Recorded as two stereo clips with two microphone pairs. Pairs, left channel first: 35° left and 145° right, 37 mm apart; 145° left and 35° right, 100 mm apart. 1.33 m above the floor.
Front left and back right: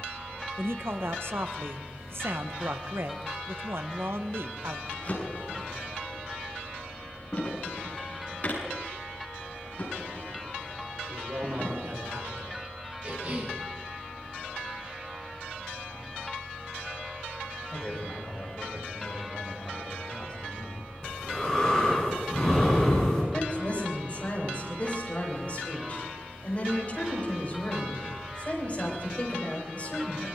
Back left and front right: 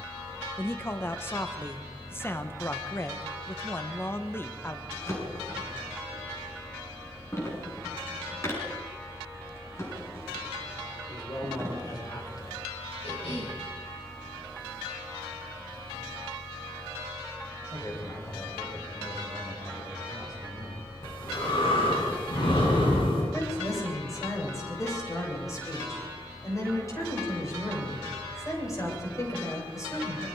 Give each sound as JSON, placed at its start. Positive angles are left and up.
{"t": 0.6, "sound": "a man speaking", "azimuth_deg": -150, "distance_m": 1.3}
{"t": 4.9, "sound": "a drawer", "azimuth_deg": 85, "distance_m": 7.0}
{"t": 11.1, "sound": "a man speaking", "azimuth_deg": -165, "distance_m": 4.5}
{"t": 13.0, "sound": "a cough", "azimuth_deg": 160, "distance_m": 9.0}
{"t": 17.7, "sound": "a man speaking", "azimuth_deg": 95, "distance_m": 5.5}
{"t": 21.0, "sound": "breathing", "azimuth_deg": 110, "distance_m": 10.0}
{"t": 23.3, "sound": "a woman speaking", "azimuth_deg": 90, "distance_m": 7.5}